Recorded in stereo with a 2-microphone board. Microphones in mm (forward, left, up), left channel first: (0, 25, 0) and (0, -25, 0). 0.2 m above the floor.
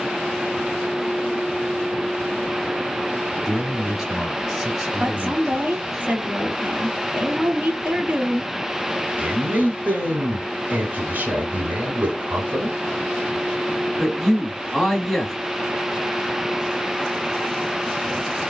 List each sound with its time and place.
3.5 s a man speaking: 10° right (ahead or behind), 1.6 m
5.0 s a woman speaking: 30° right (ahead or behind), 1.3 m
9.2 s a man speaking: 35° right (ahead or behind), 1.1 m
14.0 s a man speaking: 5° left (ahead or behind), 1.7 m